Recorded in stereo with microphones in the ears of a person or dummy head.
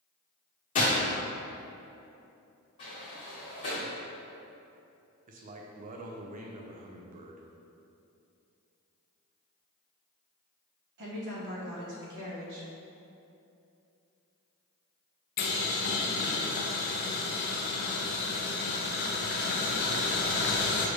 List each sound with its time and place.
0.8 s a gunshot: 35° left (ahead or behind), 0.9 m
2.8 s a sliding door: 30° left (ahead or behind), 1.3 m
5.3 s a man speaking: 35° right (ahead or behind), 0.5 m
11.0 s a woman speaking: 65° right (ahead or behind), 1.6 m
15.4 s boiling: 60° left (ahead or behind), 0.5 m